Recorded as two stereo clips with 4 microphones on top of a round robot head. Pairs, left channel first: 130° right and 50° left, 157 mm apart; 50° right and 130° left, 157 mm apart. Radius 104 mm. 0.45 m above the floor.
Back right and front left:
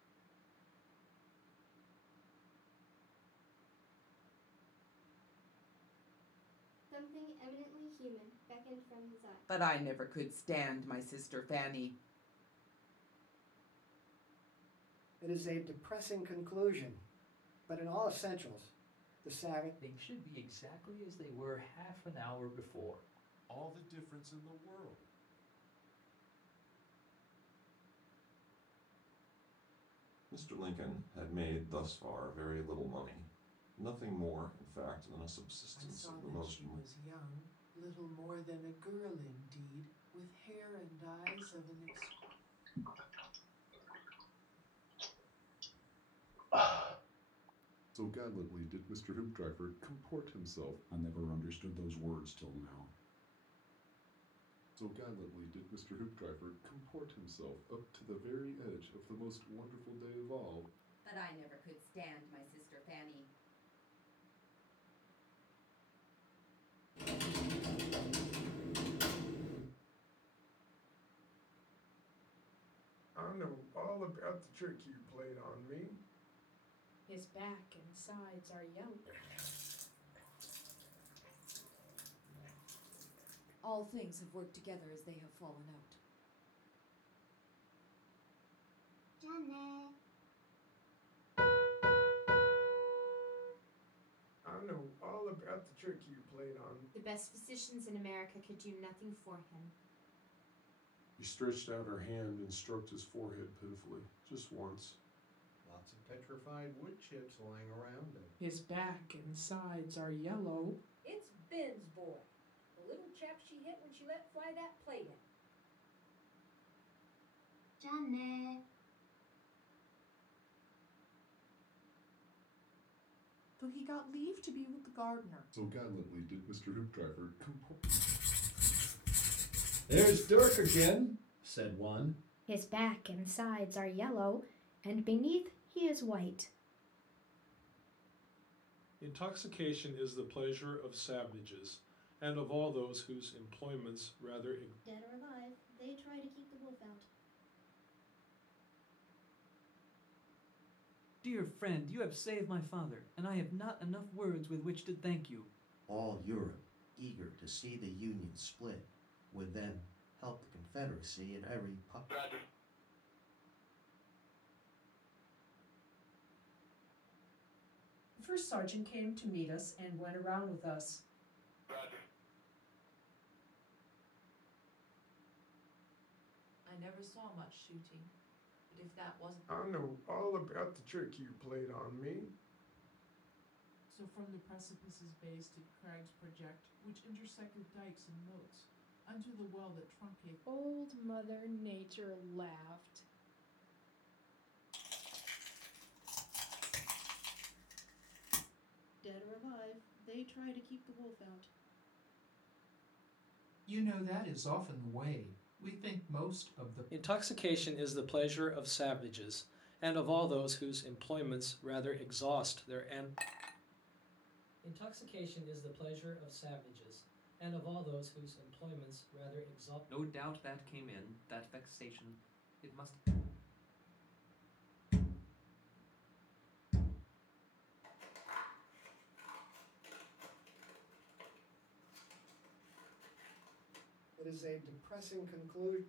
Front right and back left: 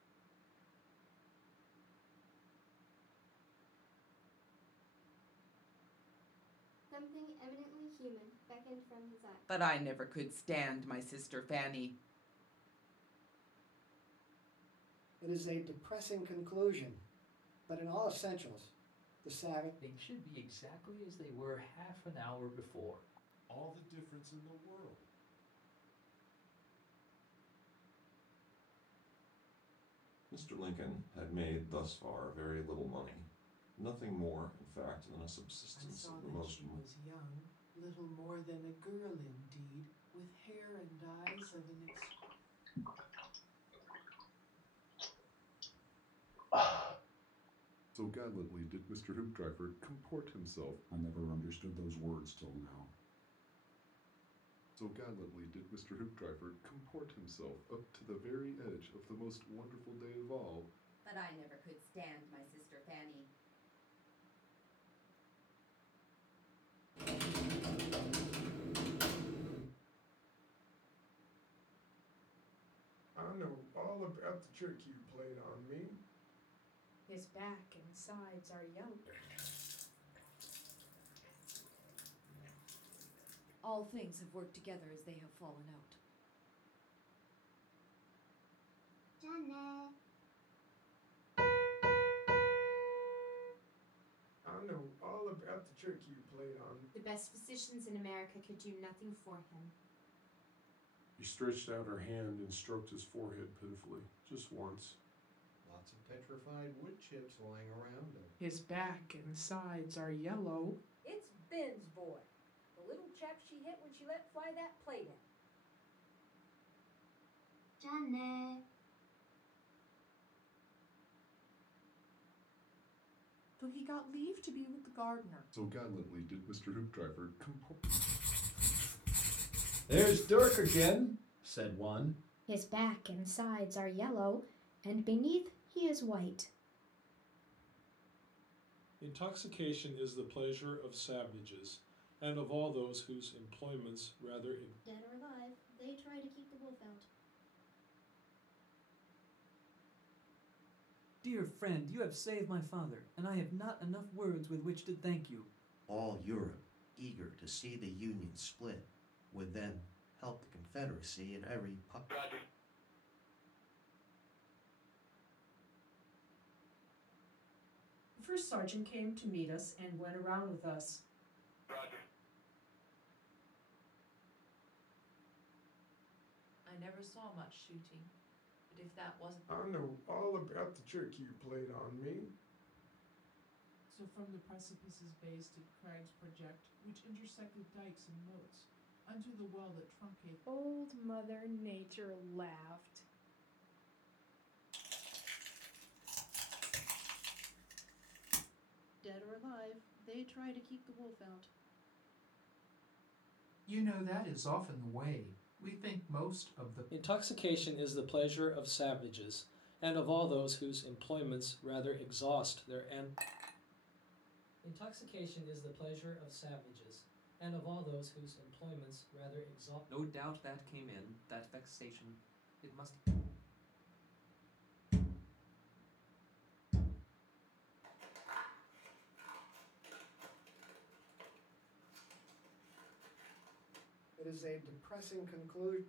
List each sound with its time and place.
6.9 s a woman speaking: 75° left, 1.1 m
9.5 s a woman speaking: 135° right, 0.7 m
15.2 s a man speaking: 120° left, 1.2 m
19.8 s a man speaking: 80° right, 1.3 m
23.5 s a man speaking: 45° right, 1.3 m
30.3 s a man speaking: 10° right, 0.9 m
35.8 s a woman speaking: 10° right, 2 m
41.3 s a gasp: 10° left, 1.8 m
48.0 s a man speaking: 80° left, 0.7 m
50.9 s a man speaking: 150° left, 0.9 m
54.8 s a man speaking: 30° left, 1.0 m
61.0 s a woman speaking: 155° right, 2.5 m
67.0 s typing on a keyboard: 150° right, 2 m
73.2 s a man speaking: 155° left, 1.8 m
77.1 s a woman speaking: 105° right, 1.2 m
79.0 s a running tap: 25° right, 1.2 m
83.6 s a woman speaking: 120° right, 0.9 m
89.2 s a woman speaking: 50° left, 1.1 m
91.4 s a piano: 150° left, 1.6 m
94.4 s a man speaking: 155° left, 1.9 m
96.9 s a woman speaking: 15° left, 1.9 m
101.2 s a man speaking: 165° right, 1.1 m
105.6 s a man speaking: 150° left, 1.8 m
108.4 s a woman speaking: 50° left, 1.0 m
111.0 s a woman speaking: 25° left, 2.0 m
117.8 s a woman speaking: 45° left, 1.8 m
123.6 s a woman speaking: 95° right, 0.9 m
125.5 s a man speaking: 50° left, 1.5 m
127.8 s writing: 130° right, 0.8 m
129.9 s a man speaking: 50° left, 1.5 m
132.5 s a woman speaking: 115° left, 0.8 m
139.0 s a man speaking: 125° left, 0.9 m
144.8 s a woman speaking: 10° left, 1.9 m
151.2 s a man speaking: 155° left, 0.8 m
155.9 s a man speaking: 40° left, 1.1 m
162.1 s a man speaking: 125° right, 1.1 m
168.2 s a woman speaking: 165° left, 2.5 m
171.7 s a man speaking: 10° left, 1.4 m
176.7 s a woman speaking: 35° left, 1.8 m
179.5 s a man speaking: 50° right, 1.1 m
183.9 s a woman speaking: 175° left, 2.5 m
190.5 s a woman speaking: 70° left, 0.8 m
194.7 s crushing: 160° left, 1.2 m
199.0 s a woman speaking: 145° right, 0.9 m
203.7 s a woman speaking: 60° left, 1.6 m
206.9 s a man speaking: 45° right, 0.8 m
213.2 s a clink: 150° left, 0.7 m
214.6 s a man speaking: 5° left, 2 m
219.9 s a man speaking: 160° left, 1.0 m
223.1 s a thud: 160° right, 2.5 m
227.8 s scissors: straight behind, 0.9 m
234.2 s a man speaking: 30° left, 1.6 m